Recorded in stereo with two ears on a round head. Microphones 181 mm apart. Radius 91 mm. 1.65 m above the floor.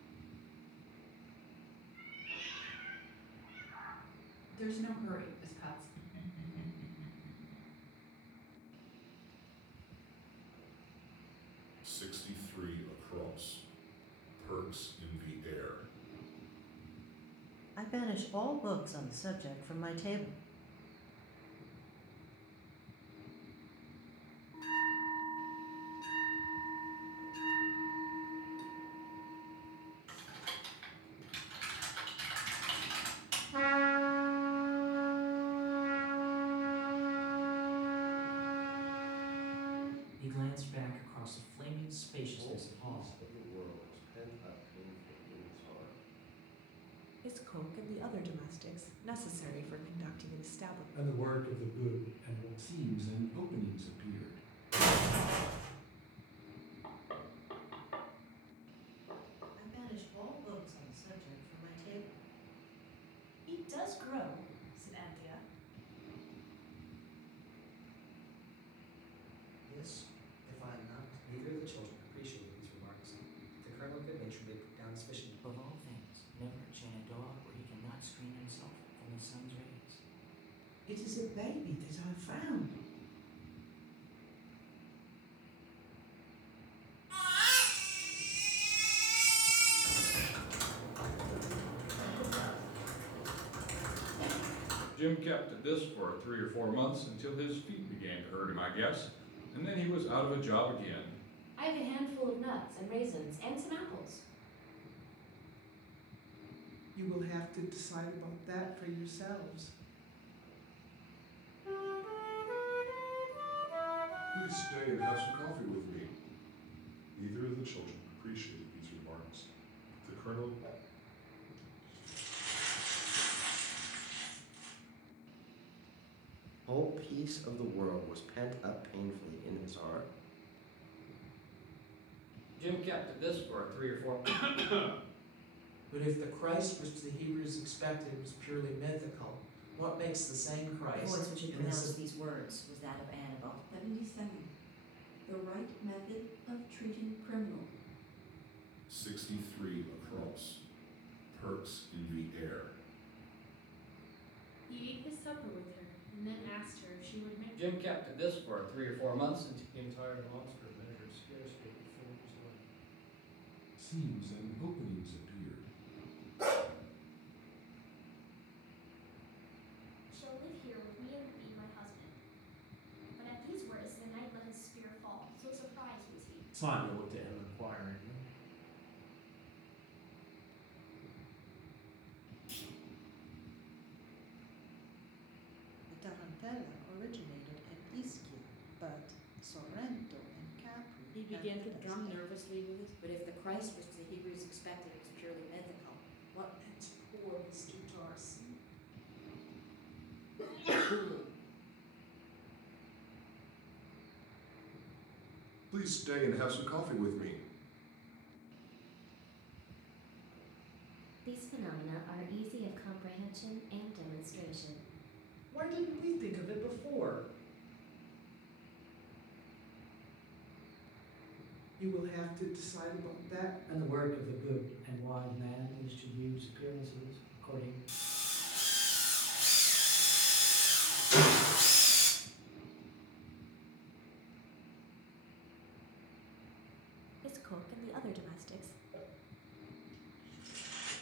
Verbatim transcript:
There's no hurry, Miz Potts. sixty-three across. Perks in the air. I banish all books on the subject from my table. He glanced back across the flaming spaciousness of hall. Is coke and the other domestics necessary for conducting an establishment? And the work of the good and what seems and openings appeared. I banish all books on the subject from my table. He does grow, said Anthea. Yes, if I am not, neither of the children appreciated these remarks. The Colonel good-naturedly put down his fishing. Above all things, never chain a dog where he cannot screen himself from the sun's rays. It is a baby that I found. Jim kept at this for three or four months until his feet began to hurt him, I guess, and then he was out of a job again. I have a handful of nuts and raisins and some apples. You will have to decide about that for yourselves. Please stay and have some coffee with me. Neither of the children appreciated these remarks. The Colonel... Whole piece of the world was pent up painfully in his heart. Jim kept at this for three or four... But if the Christ which the Hebrews expected was purely mythical, what makes the same Christ? The voice which had pronounced these words was that of Annabel. seventy-seven. The right method of treating criminal. sixty-three across. Perks in the air. He ate his supper with her, and then asked her if she would marry. Jim kept at this for three or four months until the entire monster measured scarcely before his life. Seams and openings appeared. She'll live here with me and be my husband. But at these words, the knight let his spear fall. So surprised was he. Sonia looked at him inquiringly. The tarantella originated at Ischia, but Sorrento and Capri. He began to drum nervously with it. But if the Christ which the Hebrews expected was purely mythical, what meant poor Mister Darcy? Please stay and have some coffee with me. These phenomena are easy of comprehension and demonstration. Why didn't we think of it before? You will have to decide about that. And the work of the good and wise man is to use appearances according. Is cook and the other domestics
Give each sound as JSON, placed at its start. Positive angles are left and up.
{"t": 1.9, "sound": "a cat meowing", "side_deg": -40, "distance_m": 2.0}
{"t": 4.5, "sound": "a woman speaking", "side_deg": 55, "distance_m": 0.9}
{"t": 6.0, "sound": "laughter", "side_deg": 40, "distance_m": 1.2}
{"t": 11.8, "sound": "a man speaking", "side_deg": -80, "distance_m": 1.6}
{"t": 17.8, "sound": "a woman speaking", "side_deg": 10, "distance_m": 0.5}
{"t": 24.5, "sound": "a bell", "side_deg": 20, "distance_m": 0.6}
{"t": 30.1, "sound": "typing on a keyboard", "side_deg": -65, "distance_m": 1.3}
{"t": 33.5, "sound": "a trumpet", "side_deg": -50, "distance_m": 1.4}
{"t": 40.2, "sound": "a man speaking", "side_deg": -85, "distance_m": 2.0}
{"t": 42.4, "sound": "a man speaking", "side_deg": -55, "distance_m": 1.5}
{"t": 47.2, "sound": "a woman speaking", "side_deg": -45, "distance_m": 0.6}
{"t": 50.9, "sound": "a man speaking", "side_deg": 45, "distance_m": 1.0}
{"t": 52.6, "sound": "a man speaking", "side_deg": -60, "distance_m": 0.7}
{"t": 54.7, "sound": "an explosion", "side_deg": -65, "distance_m": 2.0}
{"t": 56.8, "sound": "knocking", "side_deg": 50, "distance_m": 1.2}
{"t": 59.6, "sound": "a woman speaking", "side_deg": -80, "distance_m": 2.0}
{"t": 63.5, "sound": "a woman speaking", "side_deg": -70, "distance_m": 1.6}
{"t": 69.6, "sound": "a man speaking", "side_deg": -75, "distance_m": 1.7}
{"t": 71.3, "sound": "a man speaking", "side_deg": -85, "distance_m": 1.7}
{"t": 75.4, "sound": "a man speaking", "side_deg": 10, "distance_m": 0.7}
{"t": 80.9, "sound": "a man speaking", "side_deg": -60, "distance_m": 2.5}
{"t": 87.1, "sound": "a baby crying", "side_deg": -60, "distance_m": 1.7}
{"t": 89.8, "sound": "typing on a keyboard", "side_deg": -80, "distance_m": 1.8}
{"t": 95.0, "sound": "a man speaking", "side_deg": 55, "distance_m": 0.7}
{"t": 101.6, "sound": "a woman speaking", "side_deg": -80, "distance_m": 1.8}
{"t": 107.0, "sound": "a woman speaking", "side_deg": -55, "distance_m": 0.8}
{"t": 111.7, "sound": "a flute", "side_deg": -5, "distance_m": 0.7}
{"t": 114.3, "sound": "a man speaking", "side_deg": -70, "distance_m": 1.6}
{"t": 117.2, "sound": "a man speaking", "side_deg": -75, "distance_m": 1.6}
{"t": 120.6, "sound": "crumpling", "side_deg": -55, "distance_m": 2.5}
{"t": 126.7, "sound": "a man speaking", "side_deg": -70, "distance_m": 0.7}
{"t": 132.6, "sound": "a man speaking", "side_deg": -75, "distance_m": 1.4}
{"t": 134.2, "sound": "a cough", "side_deg": -75, "distance_m": 1.1}
{"t": 135.9, "sound": "a woman speaking", "side_deg": -80, "distance_m": 1.8}
{"t": 140.9, "sound": "a woman speaking", "side_deg": -50, "distance_m": 0.7}
{"t": 143.7, "sound": "a woman speaking", "side_deg": -85, "distance_m": 1.4}
{"t": 148.9, "sound": "a man speaking", "side_deg": -65, "distance_m": 1.1}
{"t": 154.7, "sound": "a woman speaking", "side_deg": 50, "distance_m": 0.8}
{"t": 157.6, "sound": "a man speaking", "side_deg": -75, "distance_m": 1.5}
{"t": 159.7, "sound": "a man speaking", "side_deg": -60, "distance_m": 1.9}
{"t": 163.8, "sound": "a man speaking", "side_deg": 40, "distance_m": 1.2}
{"t": 166.4, "sound": "a dog barking", "side_deg": -10, "distance_m": 1.1}
{"t": 170.1, "sound": "a woman speaking", "side_deg": -85, "distance_m": 1.5}
{"t": 176.5, "sound": "a man speaking", "side_deg": -30, "distance_m": 1.0}
{"t": 182.5, "sound": "a clunk", "side_deg": 35, "distance_m": 1.2}
{"t": 185.9, "sound": "a woman speaking", "side_deg": -25, "distance_m": 0.6}
{"t": 191.1, "sound": "a woman speaking", "side_deg": 35, "distance_m": 0.5}
{"t": 193.0, "sound": "a woman speaking", "side_deg": 50, "distance_m": 0.7}
{"t": 196.6, "sound": "a woman speaking", "side_deg": -75, "distance_m": 1.9}
{"t": 200.4, "sound": "a sneeze", "side_deg": 30, "distance_m": 0.5}
{"t": 205.7, "sound": "a man speaking", "side_deg": -75, "distance_m": 0.8}
{"t": 211.2, "sound": "a woman speaking", "side_deg": -70, "distance_m": 0.6}
{"t": 215.5, "sound": "a woman speaking", "side_deg": -55, "distance_m": 1.6}
{"t": 221.8, "sound": "a woman speaking", "side_deg": -60, "distance_m": 1.5}
{"t": 223.7, "sound": "a man speaking", "side_deg": -75, "distance_m": 1.7}
{"t": 227.9, "sound": "a drill", "side_deg": 30, "distance_m": 0.8}
{"t": 231.1, "sound": "a gunshot", "side_deg": 60, "distance_m": 1.2}
{"t": 237.2, "sound": "a woman speaking", "side_deg": -65, "distance_m": 0.5}
{"t": 238.9, "sound": "crumpling", "side_deg": -55, "distance_m": 2.0}